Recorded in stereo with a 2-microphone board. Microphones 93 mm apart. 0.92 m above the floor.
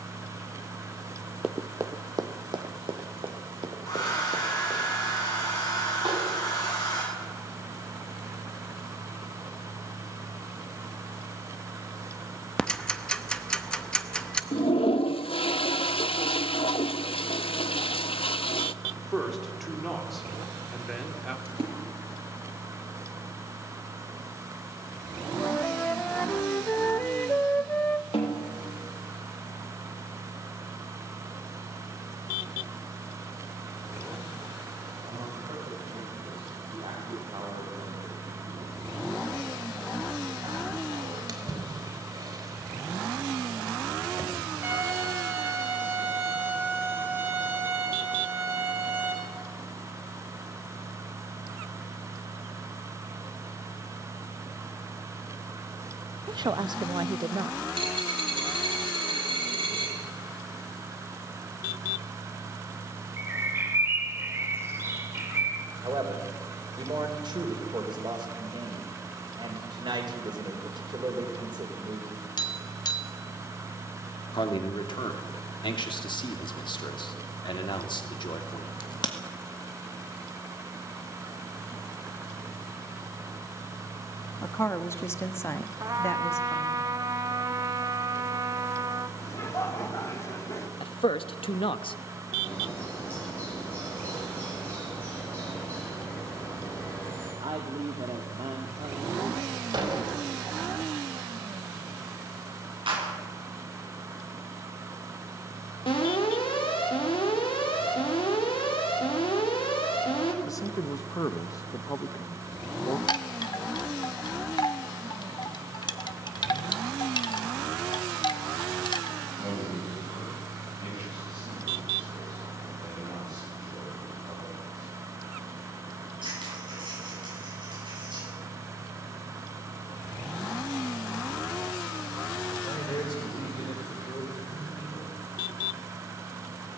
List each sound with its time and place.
1.4 s running footsteps: 10° right (ahead or behind), 1.2 m; by 4.8 s 75° right (ahead or behind), 4.5 m
3.9 s a hair dryer: 40° left (ahead or behind), 7.5 m
6.0 s a snare drum: 65° right (ahead or behind), 7 m
12.6 s ticking: 10° left (ahead or behind), 0.8 m
14.5 s a toilet flushing: 80° left, 0.6 m
18.8 s a man speaking: centre (ahead or behind), 3 m
21.4 s a splash: 80° right, 5 m
25.4 s a flute: 20° left (ahead or behind), 0.8 m
28.1 s a snare drum: 80° left, 4 m
35.0 s a man speaking: 85° right, 4.5 m
41.3 s a splash: 45° right (ahead or behind), 4 m
44.6 s a violin: 25° right (ahead or behind), 4.5 m
56.3 s a woman speaking: 50° right (ahead or behind), 0.5 m
57.7 s a dropped coin: 70° right (ahead or behind), 5.5 m
63.2 s a bird: 25° right (ahead or behind), 1.8 m
65.8 s a man speaking: 55° right (ahead or behind), 3.5 m
72.4 s tapping: 50° left (ahead or behind), 2 m
74.3 s a man speaking: 60° left (ahead or behind), 2.5 m
78.8 s a crack: 50° left (ahead or behind), 1.9 m
84.4 s a woman speaking: 30° left (ahead or behind), 1.2 m
85.8 s a trumpet: 40° right (ahead or behind), 1.2 m
89.2 s laughter: 30° left (ahead or behind), 1.7 m
90.8 s a man speaking: 70° left (ahead or behind), 0.9 m
92.5 s a bird: 20° left (ahead or behind), 9.5 m
97.4 s a man speaking: 75° right (ahead or behind), 1.9 m
99.7 s a door slam: 50° right (ahead or behind), 4.5 m
102.9 s a clap: 70° right (ahead or behind), 9.5 m
105.9 s an alarm: 70° left (ahead or behind), 3.5 m
110.4 s a man speaking: 35° left (ahead or behind), 0.9 m
113.1 s a chime: 55° left (ahead or behind), 0.9 m
119.3 s a man speaking: 45° right (ahead or behind), 9 m
126.2 s scissors: 60° right (ahead or behind), 9.5 m
132.6 s a man speaking: 55° left (ahead or behind), 4.5 m